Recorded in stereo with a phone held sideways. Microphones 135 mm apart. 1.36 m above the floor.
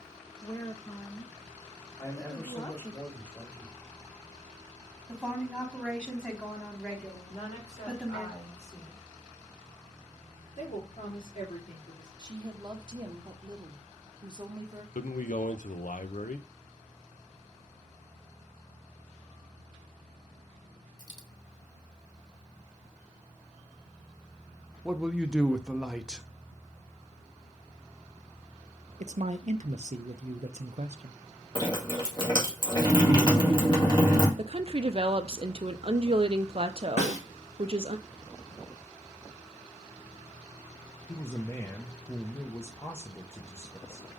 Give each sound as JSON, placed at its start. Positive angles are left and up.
{"t": 0.4, "sound": "a woman speaking", "side_deg": 30, "distance_m": 0.8}
{"t": 2.0, "sound": "a man speaking", "side_deg": 15, "distance_m": 3.0}
{"t": 5.1, "sound": "a woman speaking", "side_deg": 5, "distance_m": 2.5}
{"t": 7.3, "sound": "a woman speaking", "side_deg": 55, "distance_m": 4.0}
{"t": 10.6, "sound": "a woman speaking", "side_deg": 65, "distance_m": 3.0}
{"t": 12.2, "sound": "a woman speaking", "side_deg": -30, "distance_m": 1.0}
{"t": 14.9, "sound": "a man speaking", "side_deg": 70, "distance_m": 0.7}
{"t": 21.0, "sound": "a dropped coin", "side_deg": 30, "distance_m": 1.1}
{"t": 24.9, "sound": "a man speaking", "side_deg": -5, "distance_m": 0.7}
{"t": 29.0, "sound": "a man speaking", "side_deg": -60, "distance_m": 0.6}
{"t": 31.6, "sound": "dripping", "side_deg": 35, "distance_m": 2.0}
{"t": 34.4, "sound": "a woman speaking", "side_deg": -45, "distance_m": 0.6}
{"t": 37.0, "sound": "a snare drum", "side_deg": 60, "distance_m": 1.6}
{"t": 41.1, "sound": "a man speaking", "side_deg": 20, "distance_m": 0.9}